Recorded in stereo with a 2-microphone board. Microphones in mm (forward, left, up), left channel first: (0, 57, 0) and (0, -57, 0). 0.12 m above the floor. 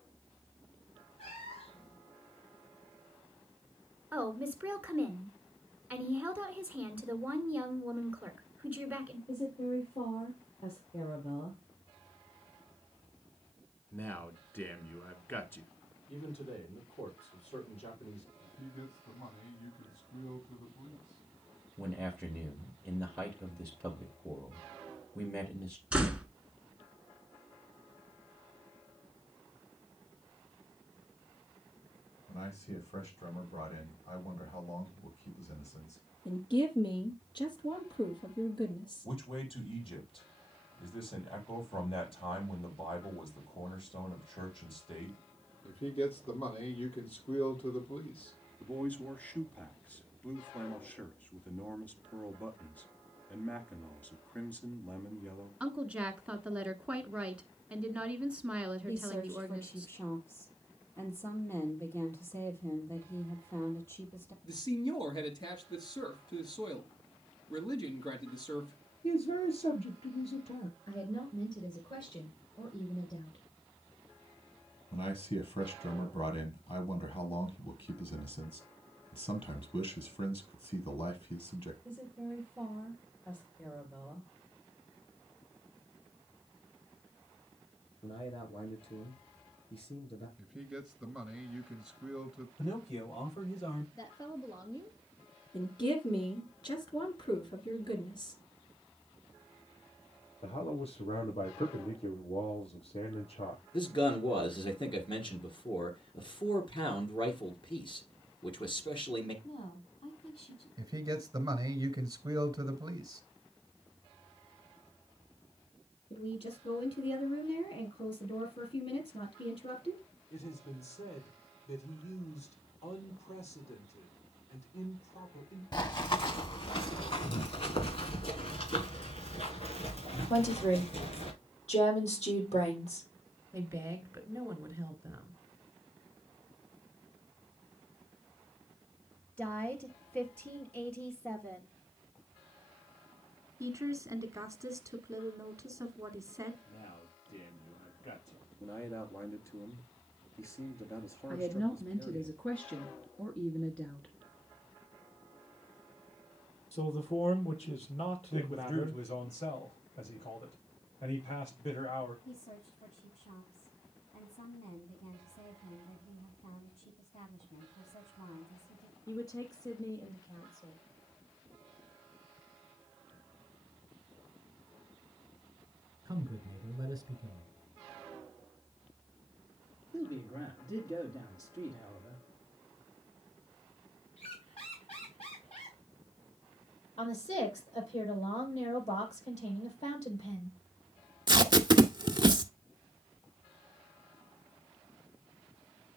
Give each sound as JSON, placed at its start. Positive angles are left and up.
{"t": 1.2, "sound": "a cat meowing", "side_deg": 65, "distance_m": 3.0}
{"t": 4.1, "sound": "a woman speaking", "side_deg": -15, "distance_m": 1.6}
{"t": 9.3, "sound": "a woman speaking", "side_deg": 60, "distance_m": 2.5}
{"t": 13.9, "sound": "a man speaking", "side_deg": 20, "distance_m": 1.0}
{"t": 16.1, "sound": "a man speaking", "side_deg": 65, "distance_m": 4.5}
{"t": 18.4, "sound": "a man speaking", "side_deg": 75, "distance_m": 7.5}
{"t": 21.8, "sound": "a man speaking", "side_deg": 10, "distance_m": 2.5}
{"t": 25.9, "sound": "a door slam", "side_deg": -10, "distance_m": 0.9}
{"t": 32.3, "sound": "a man speaking", "side_deg": 75, "distance_m": 6.0}
{"t": 36.2, "sound": "a woman speaking", "side_deg": 45, "distance_m": 3.0}
{"t": 39.0, "sound": "a man speaking", "side_deg": 55, "distance_m": 4.0}
{"t": 45.6, "sound": "a man speaking", "side_deg": 60, "distance_m": 3.0}
{"t": 48.6, "sound": "a man speaking", "side_deg": 15, "distance_m": 1.5}
{"t": 55.6, "sound": "a woman speaking", "side_deg": -10, "distance_m": 1.1}
{"t": 58.9, "sound": "a woman speaking", "side_deg": 25, "distance_m": 2.5}
{"t": 64.4, "sound": "a man speaking", "side_deg": 40, "distance_m": 2.0}
{"t": 69.0, "sound": "a man speaking", "side_deg": 65, "distance_m": 5.0}
{"t": 70.9, "sound": "a woman speaking", "side_deg": 45, "distance_m": 2.0}
{"t": 74.9, "sound": "a man speaking", "side_deg": 55, "distance_m": 2.5}
{"t": 81.8, "sound": "a woman speaking", "side_deg": 15, "distance_m": 2.5}
{"t": 88.0, "sound": "a man speaking", "side_deg": 60, "distance_m": 5.0}
{"t": 90.4, "sound": "a man speaking", "side_deg": 0, "distance_m": 1.1}
{"t": 92.6, "sound": "a man speaking", "side_deg": 75, "distance_m": 7.0}
{"t": 94.0, "sound": "a woman speaking", "side_deg": 35, "distance_m": 2.5}
{"t": 95.5, "sound": "a woman speaking", "side_deg": 45, "distance_m": 1.9}
{"t": 100.4, "sound": "a man speaking", "side_deg": 60, "distance_m": 6.0}
{"t": 103.7, "sound": "a man speaking", "side_deg": 45, "distance_m": 2.0}
{"t": 109.4, "sound": "a woman speaking", "side_deg": 65, "distance_m": 4.0}
{"t": 110.8, "sound": "a man speaking", "side_deg": -30, "distance_m": 1.4}
{"t": 116.1, "sound": "a woman speaking", "side_deg": 55, "distance_m": 3.5}
{"t": 120.3, "sound": "a man speaking", "side_deg": 75, "distance_m": 4.5}
{"t": 125.7, "sound": "running footsteps", "side_deg": 35, "distance_m": 0.9}
{"t": 130.3, "sound": "a woman speaking", "side_deg": 70, "distance_m": 4.5}
{"t": 133.5, "sound": "a woman speaking", "side_deg": -20, "distance_m": 1.4}
{"t": 139.4, "sound": "a woman speaking", "side_deg": 15, "distance_m": 1.9}
{"t": 143.6, "sound": "a woman speaking", "side_deg": -25, "distance_m": 1.3}
{"t": 146.7, "sound": "a man speaking", "side_deg": 80, "distance_m": 6.5}
{"t": 148.6, "sound": "a man speaking", "side_deg": 25, "distance_m": 2.0}
{"t": 151.3, "sound": "a woman speaking", "side_deg": 10, "distance_m": 1.3}
{"t": 156.7, "sound": "a man speaking", "side_deg": 70, "distance_m": 3.5}
{"t": 158.3, "sound": "a man speaking", "side_deg": 75, "distance_m": 7.0}
{"t": 162.2, "sound": "a woman speaking", "side_deg": 75, "distance_m": 7.0}
{"t": 169.1, "sound": "a woman speaking", "side_deg": 35, "distance_m": 2.5}
{"t": 176.1, "sound": "a man speaking", "side_deg": -35, "distance_m": 1.4}
{"t": 179.9, "sound": "a man speaking", "side_deg": 35, "distance_m": 3.0}
{"t": 184.2, "sound": "a squeak", "side_deg": 65, "distance_m": 4.0}
{"t": 187.0, "sound": "a woman speaking", "side_deg": 75, "distance_m": 4.0}
{"t": 191.3, "sound": "tape being pulled", "side_deg": -40, "distance_m": 0.5}